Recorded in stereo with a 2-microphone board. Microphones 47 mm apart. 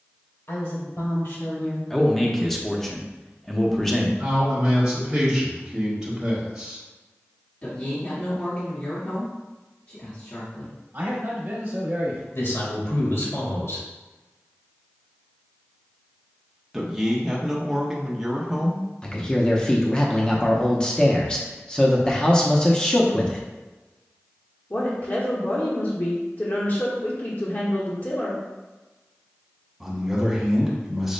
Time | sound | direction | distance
0.5 | a woman speaking | 70° left (ahead or behind) | 2.0 m
1.9 | a man speaking | 5° left (ahead or behind) | 0.7 m
4.2 | a man speaking | 15° right (ahead or behind) | 1.1 m
7.6 | a man speaking | 50° left (ahead or behind) | 1.3 m
10.9 | a man speaking | 50° right (ahead or behind) | 1.1 m
12.3 | a man speaking | 75° left (ahead or behind) | 2.0 m
16.7 | a man speaking | 10° right (ahead or behind) | 0.7 m
19.0 | a man speaking | 20° left (ahead or behind) | 0.6 m
24.7 | a woman speaking | 50° left (ahead or behind) | 1.0 m
29.8 | a man speaking | 5° right (ahead or behind) | 1.2 m